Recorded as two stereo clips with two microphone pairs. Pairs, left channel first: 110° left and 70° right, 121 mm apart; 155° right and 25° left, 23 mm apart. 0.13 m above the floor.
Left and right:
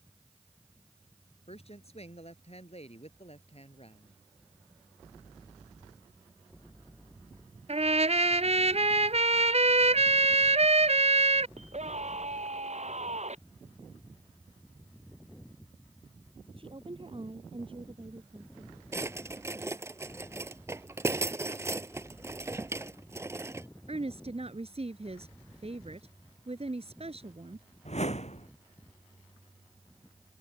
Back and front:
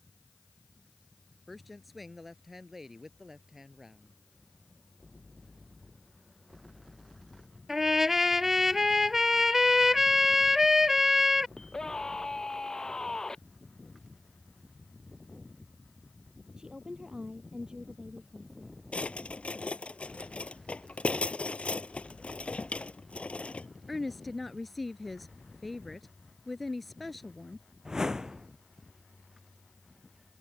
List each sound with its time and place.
1.5 s a woman speaking: 110° left; by 4.2 s 85° left
7.7 s a trumpet: 55° right
11.6 s a scream: 95° right
16.6 s a woman speaking: 30° right
18.9 s a drawer: 135° right
23.9 s a woman speaking: 70° right
27.9 s a whoosh: 85° left